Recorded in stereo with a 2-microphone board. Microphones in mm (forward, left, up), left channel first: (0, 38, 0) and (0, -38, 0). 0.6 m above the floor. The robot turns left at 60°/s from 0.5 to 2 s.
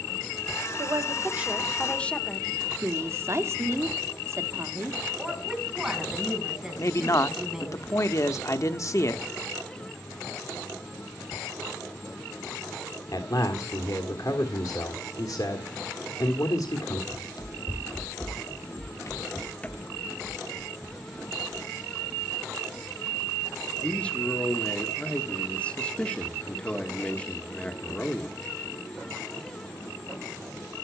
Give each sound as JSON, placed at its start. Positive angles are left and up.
{"t": 0.8, "sound": "a woman speaking", "azimuth_deg": -125, "distance_m": 1.5}
{"t": 2.8, "sound": "a woman speaking", "side_deg": -35, "distance_m": 1.1}
{"t": 5.2, "sound": "a woman speaking", "side_deg": -5, "distance_m": 5.0}
{"t": 6.8, "sound": "a man speaking", "side_deg": 45, "distance_m": 0.8}
{"t": 13.1, "sound": "a man speaking", "side_deg": 55, "distance_m": 1.6}
{"t": 17.1, "sound": "running footsteps", "side_deg": 60, "distance_m": 1.5}
{"t": 23.8, "sound": "a man speaking", "side_deg": 20, "distance_m": 1.3}